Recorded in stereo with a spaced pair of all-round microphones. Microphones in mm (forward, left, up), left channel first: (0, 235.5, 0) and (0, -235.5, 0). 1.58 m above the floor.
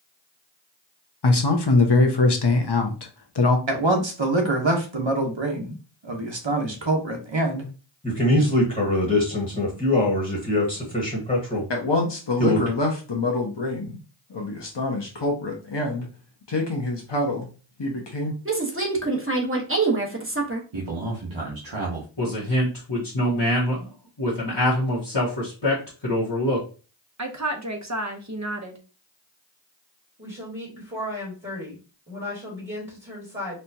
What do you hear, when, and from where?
1.2 s a man speaking: 55° left (ahead or behind), 0.7 m
3.7 s a man speaking: 70° right (ahead or behind), 0.9 m
8.0 s a man speaking: 10° left (ahead or behind), 1.2 m
11.7 s a man speaking: 60° left (ahead or behind), 0.7 m
18.4 s a woman speaking: 25° right (ahead or behind), 1.0 m
20.7 s a man speaking: 70° right (ahead or behind), 0.9 m
22.2 s a man speaking: 60° left (ahead or behind), 1.0 m
27.2 s a woman speaking: 35° right (ahead or behind), 0.7 m
30.2 s a woman speaking: 25° right (ahead or behind), 1.5 m